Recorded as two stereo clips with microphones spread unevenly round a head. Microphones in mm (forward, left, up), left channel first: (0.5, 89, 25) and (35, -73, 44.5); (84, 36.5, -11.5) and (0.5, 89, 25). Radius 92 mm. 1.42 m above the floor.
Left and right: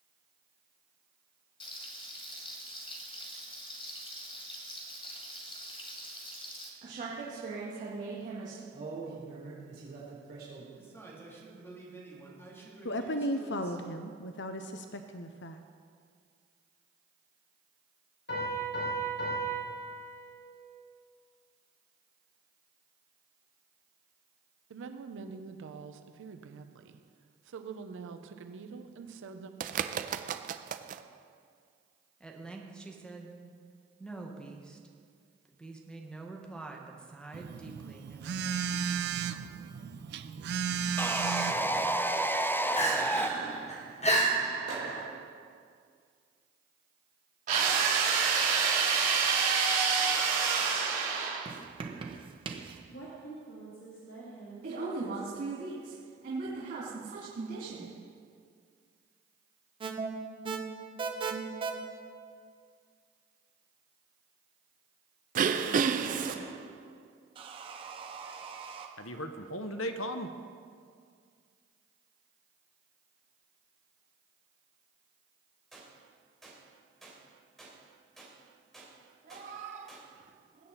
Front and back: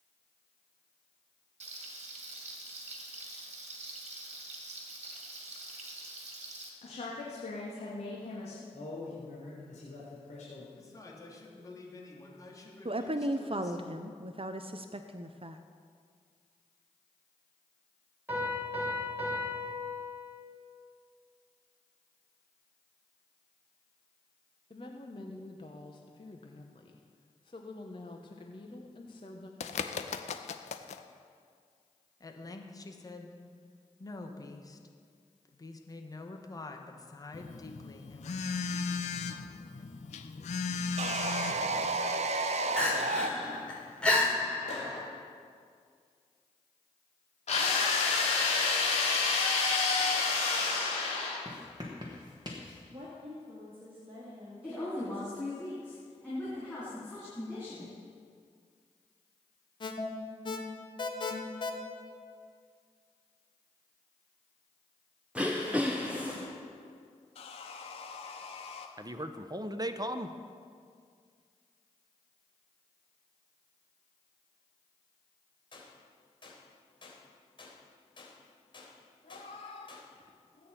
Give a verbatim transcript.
A shock experience had made him a student. So Eponine followed him without his suspecting the fact. The men were mending the dolls very badly, so little Nell took a needle and sewed them. At length she said, "No, beast." The beast made no reply, but sighed deeply. What influences led him? It only lost three weeks, and with the house in such condition. Have you heard from home today, Tom?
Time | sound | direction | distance
1.6 | frying | 165° left | 1.7 m
6.8 | a woman speaking | 35° right | 2 m
8.7 | a man speaking | 45° right | 4 m
10.8 | a man speaking | 25° left | 3.5 m
12.8 | a woman speaking | 110° left | 0.6 m
18.3 | a piano | 80° left | 4.5 m
24.7 | a woman speaking | 85° right | 1.1 m
29.6 | a bird | 60° right | 0.5 m
32.2 | a woman speaking | 20° left | 1.7 m
37.3 | a phone buzzing | 55° right | 0.6 m
41.0 | sawing | 170° left | 0.5 m
42.8 | crying | 50° left | 4 m
44.7 | a microwave | 65° right | 2 m
47.5 | a drill | 40° right | 4 m
51.5 | writing | 140° right | 1.1 m
52.9 | a woman speaking | 120° left | 2.5 m
54.6 | a woman speaking | 115° right | 3 m
59.8 | an alarm | 15° right | 1.3 m
65.3 | throat clearing | 120° right | 0.7 m
67.3 | sawing | 55° right | 0.9 m
69.0 | a man speaking | 105° left | 0.7 m
75.7 | a gunshot | 10° left | 3 m
79.2 | a cat meowing | 80° right | 0.9 m